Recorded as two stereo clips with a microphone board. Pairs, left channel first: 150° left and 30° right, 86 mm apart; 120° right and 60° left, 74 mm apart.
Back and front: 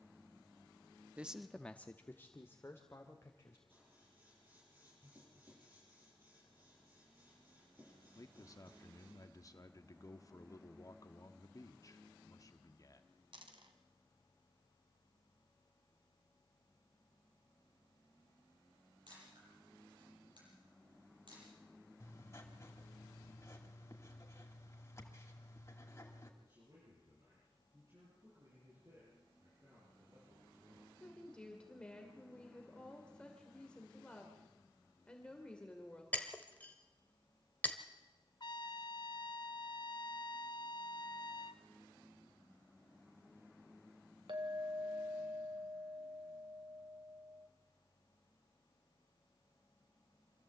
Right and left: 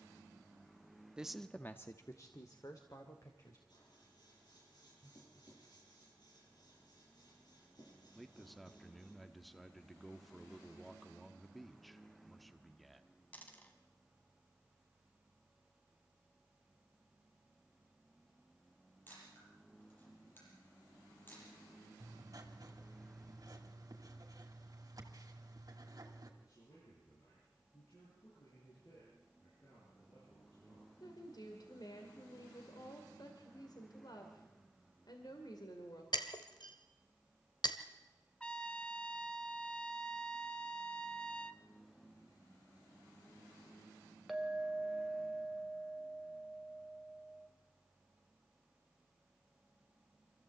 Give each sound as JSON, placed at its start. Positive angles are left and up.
{"t": 1.2, "sound": "a man speaking", "azimuth_deg": 10, "distance_m": 0.7}
{"t": 3.7, "sound": "scissors", "azimuth_deg": -95, "distance_m": 9.0}
{"t": 8.2, "sound": "a man speaking", "azimuth_deg": 150, "distance_m": 0.8}
{"t": 13.3, "sound": "a dropped coin", "azimuth_deg": -50, "distance_m": 1.9}
{"t": 19.1, "sound": "a camera shutter", "azimuth_deg": -60, "distance_m": 7.5}
{"t": 22.0, "sound": "writing", "azimuth_deg": 95, "distance_m": 2.5}
{"t": 26.4, "sound": "a man speaking", "azimuth_deg": -80, "distance_m": 9.5}
{"t": 31.0, "sound": "a woman speaking", "azimuth_deg": -135, "distance_m": 2.5}
{"t": 36.1, "sound": "breaking glass", "azimuth_deg": -140, "distance_m": 1.2}
{"t": 38.4, "sound": "a trumpet", "azimuth_deg": 165, "distance_m": 0.8}
{"t": 44.3, "sound": "a clink", "azimuth_deg": -25, "distance_m": 1.9}